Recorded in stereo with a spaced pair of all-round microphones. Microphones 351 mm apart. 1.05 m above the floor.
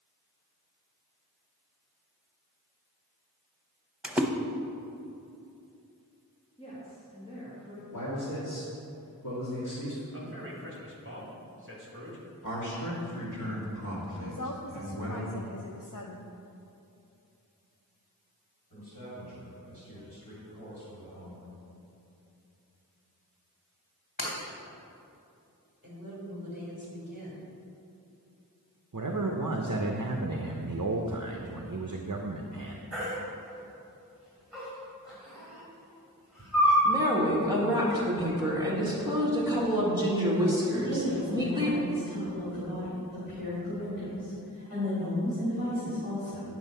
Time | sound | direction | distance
4.0 | a splash | 5° right (ahead or behind) | 0.7 m
6.6 | a woman speaking | 15° left (ahead or behind) | 2 m
7.9 | a man speaking | 60° left (ahead or behind) | 2.5 m
10.1 | a man speaking | 35° right (ahead or behind) | 1.9 m
12.4 | a man speaking | 55° left (ahead or behind) | 2.5 m
14.2 | a woman speaking | 65° left (ahead or behind) | 0.6 m
18.7 | a man speaking | 65° left (ahead or behind) | 3.5 m
24.2 | breaking glass | 80° left | 2 m
25.8 | a woman speaking | 30° right (ahead or behind) | 3.5 m
28.9 | a man speaking | 60° right (ahead or behind) | 0.6 m
32.9 | a baby crying | centre (ahead or behind) | 3 m
36.9 | a woman speaking | 10° right (ahead or behind) | 1.6 m
40.7 | a woman speaking | 65° left (ahead or behind) | 3 m